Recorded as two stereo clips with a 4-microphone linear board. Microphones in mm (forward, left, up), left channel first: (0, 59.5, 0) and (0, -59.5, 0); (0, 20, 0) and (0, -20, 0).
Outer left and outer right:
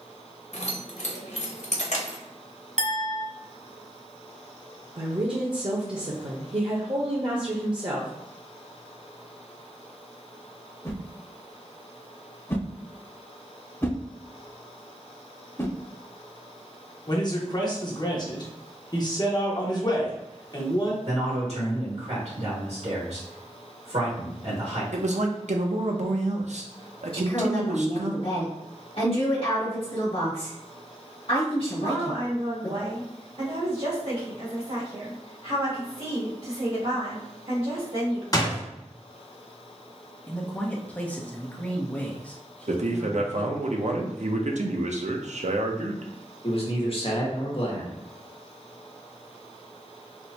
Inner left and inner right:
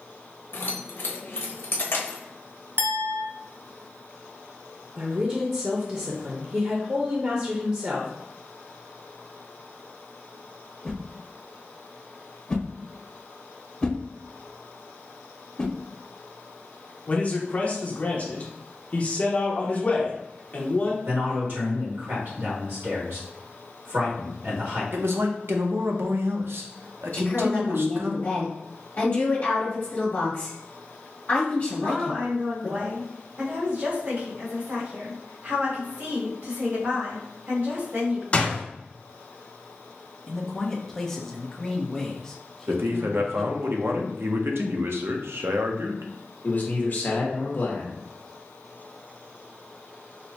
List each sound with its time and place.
0.5 s keys jangling: 70° left (ahead or behind), 0.6 m
2.8 s a clink: 80° right, 0.7 m
5.0 s a woman speaking: 45° right (ahead or behind), 0.7 m
10.8 s a whoosh: 20° left (ahead or behind), 0.7 m
17.1 s a man speaking: 35° left (ahead or behind), 1.0 m
21.1 s a man speaking: 65° right (ahead or behind), 1.5 m
24.9 s a man speaking: 70° right (ahead or behind), 0.6 m
27.1 s a woman speaking: 50° left (ahead or behind), 1.4 m
31.8 s a woman speaking: 65° right (ahead or behind), 1.9 m
38.3 s a door slam: 30° left (ahead or behind), 1.7 m
40.3 s a man speaking: 10° left (ahead or behind), 0.7 m
42.7 s a man speaking: 70° right (ahead or behind), 0.6 m
46.4 s a man speaking: 50° left (ahead or behind), 1.1 m